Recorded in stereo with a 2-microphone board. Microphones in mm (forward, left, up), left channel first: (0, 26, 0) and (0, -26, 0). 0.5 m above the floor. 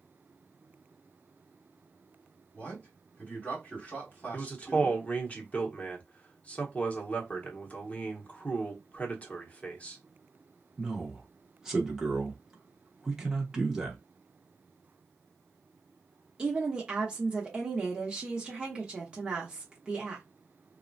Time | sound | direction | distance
2.5 | a man speaking | 30° left (ahead or behind) | 1.5 m
4.3 | a man speaking | 30° left (ahead or behind) | 0.9 m
10.8 | a man speaking | 10° right (ahead or behind) | 0.8 m
16.4 | a woman speaking | 15° right (ahead or behind) | 0.7 m